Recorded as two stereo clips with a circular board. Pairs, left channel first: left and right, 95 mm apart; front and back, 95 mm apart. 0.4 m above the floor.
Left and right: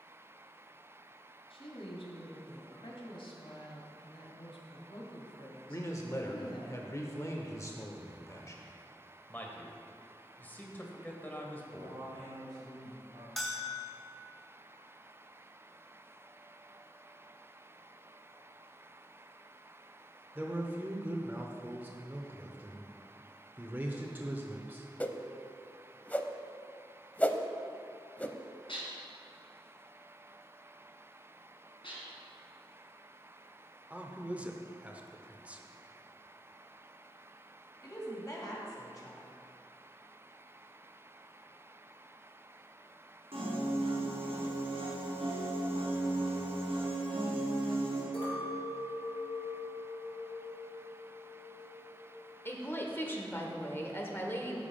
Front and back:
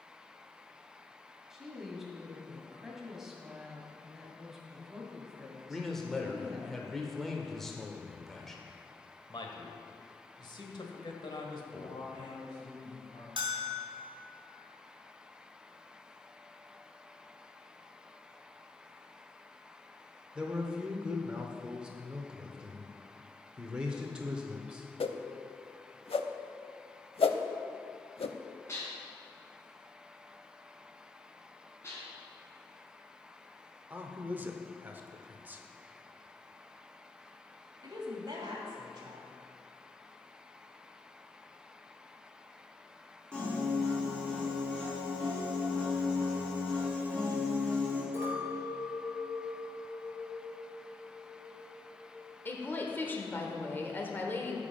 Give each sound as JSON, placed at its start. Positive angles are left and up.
{"t": 1.5, "sound": "a woman speaking", "azimuth_deg": 95, "distance_m": 2.0}
{"t": 5.7, "sound": "a man speaking", "azimuth_deg": 80, "distance_m": 0.9}
{"t": 9.3, "sound": "a man speaking", "azimuth_deg": 20, "distance_m": 1.4}
{"t": 11.7, "sound": "a man speaking", "azimuth_deg": -50, "distance_m": 3.0}
{"t": 13.4, "sound": "a bell", "azimuth_deg": 180, "distance_m": 2.0}
{"t": 20.4, "sound": "a man speaking", "azimuth_deg": -115, "distance_m": 0.9}
{"t": 25.0, "sound": "a whoosh", "azimuth_deg": 15, "distance_m": 0.6}
{"t": 28.7, "sound": "dishes clattering", "azimuth_deg": 65, "distance_m": 3.0}
{"t": 33.9, "sound": "a man speaking", "azimuth_deg": -140, "distance_m": 0.8}
{"t": 37.8, "sound": "a woman speaking", "azimuth_deg": 140, "distance_m": 2.5}
{"t": 43.3, "sound": "a piano", "azimuth_deg": -80, "distance_m": 3.0}
{"t": 48.1, "sound": "a clink", "azimuth_deg": 115, "distance_m": 4.0}
{"t": 52.5, "sound": "a woman speaking", "azimuth_deg": 45, "distance_m": 1.2}